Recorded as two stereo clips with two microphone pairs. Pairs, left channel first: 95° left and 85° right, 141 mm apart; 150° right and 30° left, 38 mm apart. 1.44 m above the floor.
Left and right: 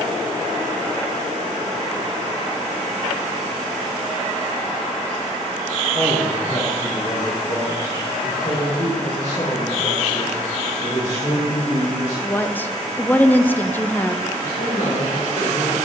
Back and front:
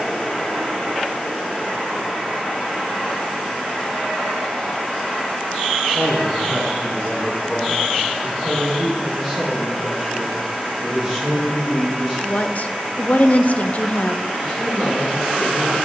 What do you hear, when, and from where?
6.0 s a man speaking: 155° left, 1.3 m; by 12.1 s 110° left, 6 m
12.2 s a woman speaking: 165° left, 0.5 m
14.4 s a man speaking: 105° left, 3 m